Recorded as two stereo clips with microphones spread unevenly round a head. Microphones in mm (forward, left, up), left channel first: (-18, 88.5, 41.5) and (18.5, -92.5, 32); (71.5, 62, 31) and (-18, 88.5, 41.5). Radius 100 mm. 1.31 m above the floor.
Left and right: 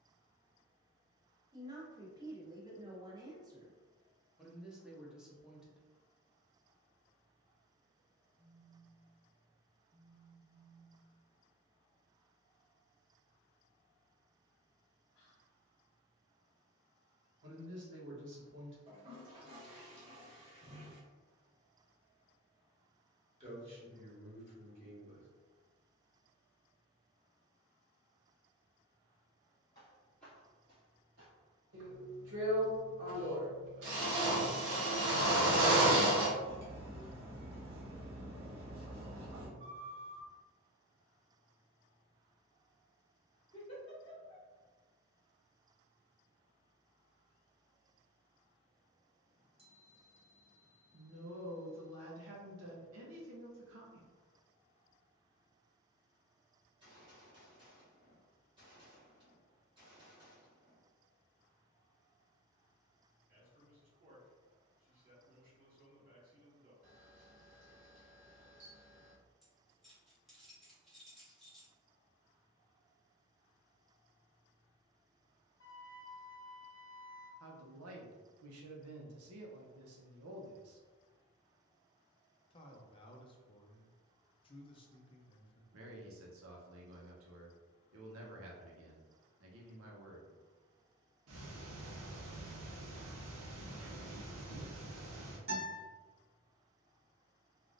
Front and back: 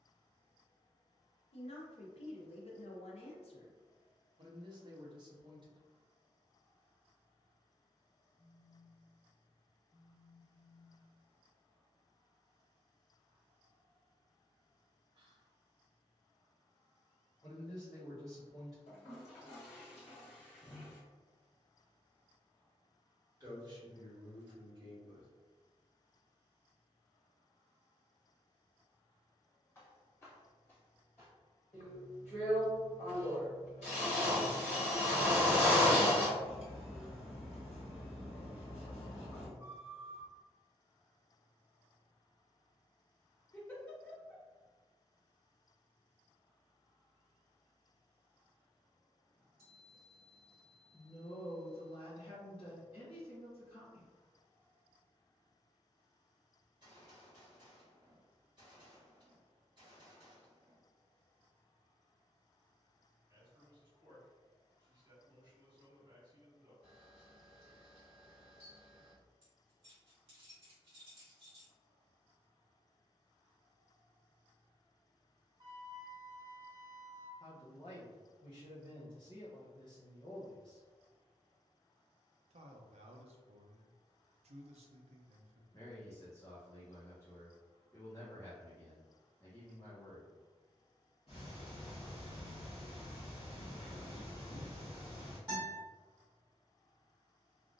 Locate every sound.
1.5 s a woman speaking: 5° right, 0.9 m
4.4 s a man speaking: 160° right, 0.8 m
8.4 s a phone buzzing: 45° right, 0.9 m
15.1 s whispering: 140° left, 0.8 m
17.4 s a man speaking: 105° right, 1.2 m
18.9 s a toilet flushing: 15° right, 1.2 m
23.4 s a man speaking: 135° right, 1.7 m
29.8 s footsteps: 45° left, 1.8 m; by 31.3 s 100° right, 1.8 m
31.7 s a drill: 50° right, 1.3 m
36.4 s cutlery clinking: 35° right, 1.4 m
39.6 s a flute: 115° right, 0.6 m
43.5 s a giggle: 55° left, 1.1 m
49.3 s a chime: 140° right, 1.3 m
50.9 s a woman speaking: 65° right, 0.7 m
56.6 s a gunshot: 140° right, 1.7 m
63.3 s a man speaking: 125° right, 1.7 m
66.8 s a camera shutter: 30° right, 1.5 m
69.4 s keys jangling: 170° right, 1.2 m
75.6 s a flute: 145° left, 1.2 m
77.4 s a man speaking: 80° right, 0.7 m
82.5 s a man speaking: 165° left, 0.5 m
85.7 s a man speaking: 95° right, 0.8 m
91.3 s ticking: 80° right, 0.7 m
95.5 s a guitar: 125° right, 1.7 m